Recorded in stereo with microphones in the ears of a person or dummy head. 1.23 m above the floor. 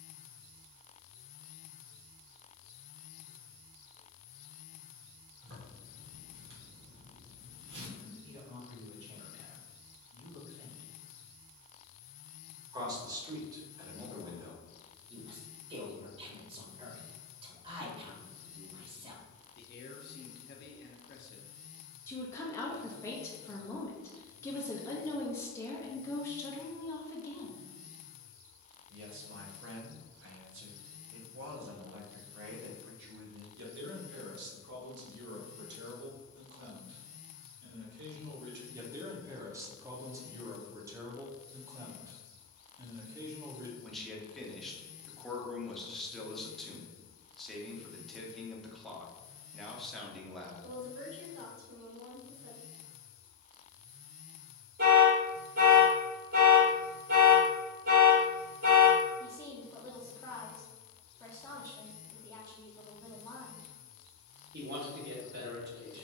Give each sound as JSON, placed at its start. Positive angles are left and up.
{"t": 5.4, "sound": "a zipper", "side_deg": -65, "distance_m": 1.9}
{"t": 8.0, "sound": "a man speaking", "side_deg": -35, "distance_m": 1.7}
{"t": 12.7, "sound": "a man speaking", "side_deg": -20, "distance_m": 1.1}
{"t": 15.1, "sound": "a woman speaking", "side_deg": -30, "distance_m": 1.0}
{"t": 19.6, "sound": "a man speaking", "side_deg": 55, "distance_m": 0.8}
{"t": 22.1, "sound": "a woman speaking", "side_deg": 20, "distance_m": 0.7}
{"t": 28.9, "sound": "a man speaking", "side_deg": -65, "distance_m": 0.7}
{"t": 33.6, "sound": "a man speaking", "side_deg": -60, "distance_m": 1.3}
{"t": 38.7, "sound": "a man speaking", "side_deg": -15, "distance_m": 0.6}
{"t": 43.8, "sound": "a man speaking", "side_deg": 5, "distance_m": 0.9}
{"t": 50.6, "sound": "a woman speaking", "side_deg": -80, "distance_m": 1.9}
{"t": 54.8, "sound": "an alarm", "side_deg": -50, "distance_m": 1.2}
{"t": 59.2, "sound": "a woman speaking", "side_deg": 15, "distance_m": 0.9}
{"t": 64.5, "sound": "a man speaking", "side_deg": -55, "distance_m": 1.3}